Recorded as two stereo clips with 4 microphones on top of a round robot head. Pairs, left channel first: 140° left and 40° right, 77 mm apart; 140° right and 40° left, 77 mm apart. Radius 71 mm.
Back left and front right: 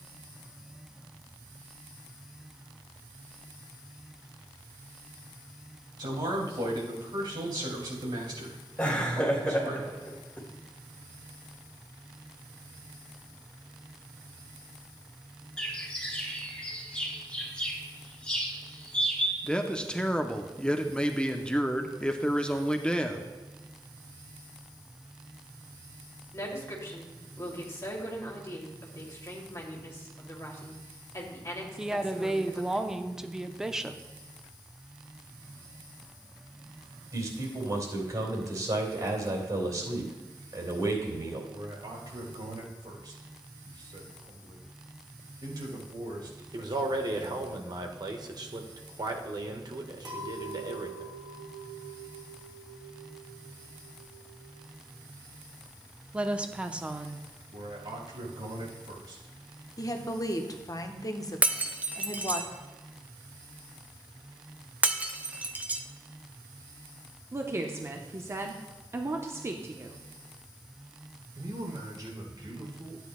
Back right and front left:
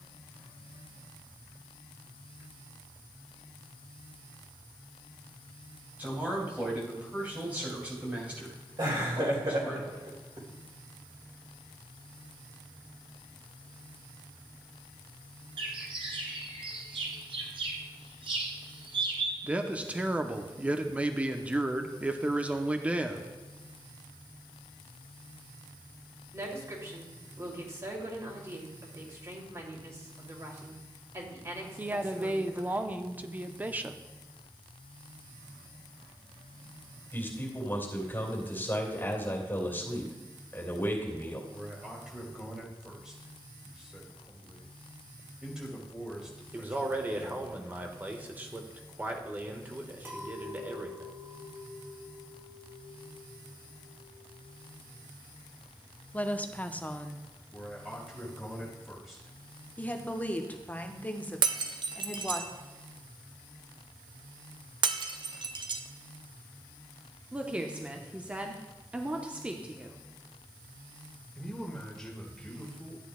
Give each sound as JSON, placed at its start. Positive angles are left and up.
{"t": 6.0, "sound": "a man speaking", "azimuth_deg": -30, "distance_m": 4.0}
{"t": 8.8, "sound": "laughter", "azimuth_deg": 65, "distance_m": 3.0}
{"t": 15.6, "sound": "a bird", "azimuth_deg": 60, "distance_m": 1.4}
{"t": 19.4, "sound": "a man speaking", "azimuth_deg": 80, "distance_m": 0.7}
{"t": 26.3, "sound": "a woman speaking", "azimuth_deg": 90, "distance_m": 2.0}
{"t": 31.8, "sound": "a woman speaking", "azimuth_deg": 30, "distance_m": 0.7}
{"t": 37.1, "sound": "a man speaking", "azimuth_deg": -75, "distance_m": 3.0}
{"t": 41.5, "sound": "a man speaking", "azimuth_deg": -40, "distance_m": 3.0}
{"t": 46.5, "sound": "a man speaking", "azimuth_deg": -25, "distance_m": 1.4}
{"t": 50.0, "sound": "a clink", "azimuth_deg": -15, "distance_m": 2.0}
{"t": 56.1, "sound": "a woman speaking", "azimuth_deg": -95, "distance_m": 0.8}
{"t": 57.5, "sound": "a man speaking", "azimuth_deg": -45, "distance_m": 4.0}
{"t": 59.8, "sound": "a woman speaking", "azimuth_deg": 155, "distance_m": 1.0}
{"t": 61.4, "sound": "breaking glass", "azimuth_deg": 30, "distance_m": 0.8}
{"t": 67.3, "sound": "a woman speaking", "azimuth_deg": -25, "distance_m": 0.9}
{"t": 71.3, "sound": "a man speaking", "azimuth_deg": -60, "distance_m": 2.5}